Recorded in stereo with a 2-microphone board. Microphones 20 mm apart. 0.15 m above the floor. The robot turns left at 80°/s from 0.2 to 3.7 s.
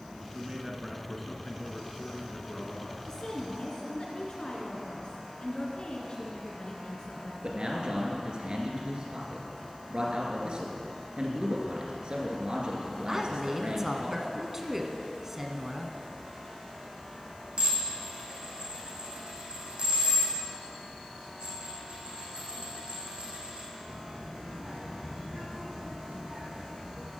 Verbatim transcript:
We made that round for something over thirty as well. Say nice and let me try yours. And you're paying to everybody thinks so. But now John put his hand into his pocket, brought out a whistle, and blew upon it several modulated blasts. I believe it's all perfectly true, said Nora.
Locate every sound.
0.3 s a man speaking: 120° right, 1.6 m; by 3.1 s 15° left, 1.6 m
3.0 s a woman speaking: 160° left, 2.5 m; by 7.3 s 105° left, 2.5 m
7.4 s a man speaking: 50° right (ahead or behind), 2 m
13.1 s a woman speaking: 20° right (ahead or behind), 1.1 m
17.6 s dishes clattering: 50° right (ahead or behind), 4.5 m
23.8 s a child speaking: 75° right (ahead or behind), 4.5 m